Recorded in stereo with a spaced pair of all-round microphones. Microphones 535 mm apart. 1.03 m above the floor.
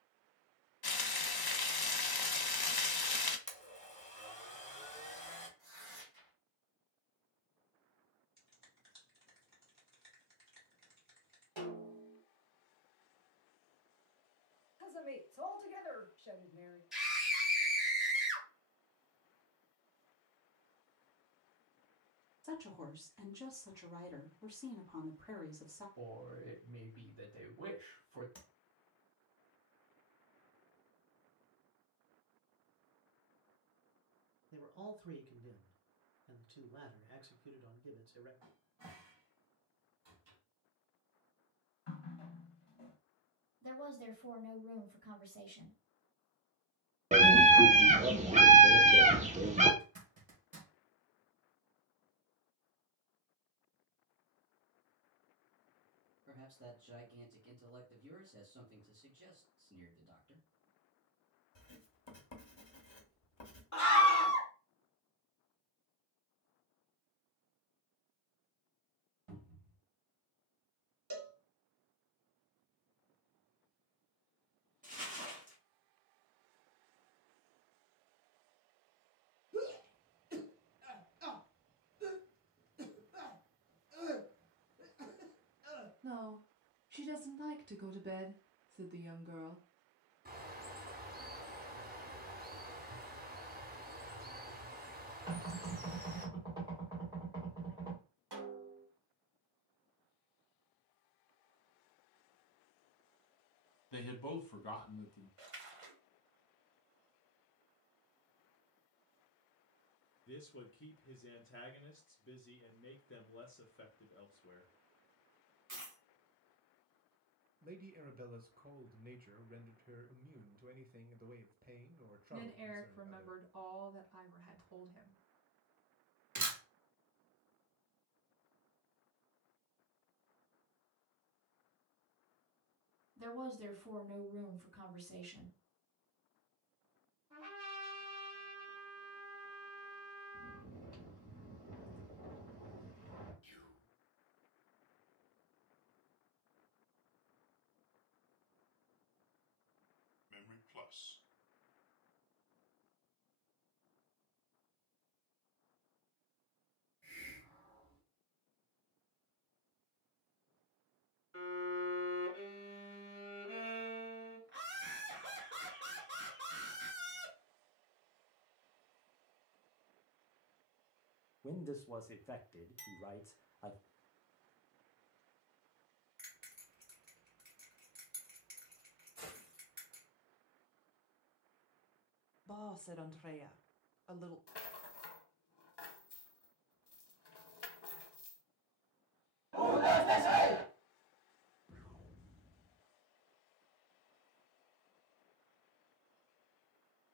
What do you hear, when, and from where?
0.8 s frying: 45° left (ahead or behind), 0.5 m
3.5 s a blender: 15° left (ahead or behind), 0.8 m
5.6 s tearing paper: 35° right (ahead or behind), 1.8 m
8.4 s a finger snap: 10° right (ahead or behind), 2 m
11.6 s a snare drum: 55° right (ahead or behind), 2.0 m
14.8 s a woman speaking: 55° left (ahead or behind), 1.1 m
16.9 s a scream: centre (ahead or behind), 1.5 m
22.4 s a woman speaking: 5° right (ahead or behind), 1.8 m
26.0 s a man speaking: 55° right (ahead or behind), 1.9 m
28.4 s tapping: 55° left (ahead or behind), 1.1 m
34.5 s a man speaking: 50° right (ahead or behind), 1.1 m
38.4 s a cupboard door: 50° right (ahead or behind), 1.0 m
41.9 s a running tap: 65° left (ahead or behind), 0.7 m
43.6 s a woman speaking: 40° right (ahead or behind), 1.9 m
47.1 s a scream: 15° right (ahead or behind), 0.6 m
49.8 s a zipper: 55° right (ahead or behind), 1.2 m
56.3 s a man speaking: 20° right (ahead or behind), 1.3 m
61.5 s writing: 50° left (ahead or behind), 1.0 m
63.7 s a scream: 30° left (ahead or behind), 1.0 m
69.3 s a cupboard door: 50° right (ahead or behind), 1.5 m
71.1 s a cowbell: 30° right (ahead or behind), 0.7 m
74.8 s crumpling: 15° right (ahead or behind), 1.1 m
79.5 s a shout: 15° right (ahead or behind), 1.3 m
86.0 s a woman speaking: 20° right (ahead or behind), 0.5 m
90.2 s a bird: 15° right (ahead or behind), 0.7 m
95.3 s knocking: 5° right (ahead or behind), 1.5 m
98.3 s a snare drum: 45° right (ahead or behind), 1.3 m
103.9 s a man speaking: 45° left (ahead or behind), 0.9 m
105.4 s a splash: 65° right (ahead or behind), 0.9 m
110.3 s a man speaking: 25° left (ahead or behind), 0.5 m
115.7 s a dropped coin: 55° right (ahead or behind), 1.7 m
117.6 s a man speaking: 15° right (ahead or behind), 0.7 m
122.3 s a woman speaking: 40° right (ahead or behind), 1.3 m
126.3 s a camera shutter: 30° right (ahead or behind), 0.7 m
133.2 s a woman speaking: 10° right (ahead or behind), 2 m
137.3 s a trumpet: 10° right (ahead or behind), 2 m
140.3 s snoring: 45° right (ahead or behind), 1.6 m
143.4 s whispering: 55° left (ahead or behind), 0.8 m
150.3 s a man speaking: 40° left (ahead or behind), 0.6 m
157.0 s a hiss: 5° left (ahead or behind), 1.5 m
161.3 s a violin: 55° right (ahead or behind), 2.0 m
164.5 s laughter: 20° right (ahead or behind), 1.1 m
171.4 s a man speaking: 5° left (ahead or behind), 0.7 m
172.8 s a clink: 10° left (ahead or behind), 1.2 m
176.2 s a bell: 15° right (ahead or behind), 2 m
179.2 s a gunshot: 30° right (ahead or behind), 1.2 m
182.5 s a woman speaking: centre (ahead or behind), 0.6 m
184.5 s a rattle: 50° left (ahead or behind), 0.5 m
189.5 s a shout: 55° right (ahead or behind), 0.7 m
191.7 s an explosion: centre (ahead or behind), 0.6 m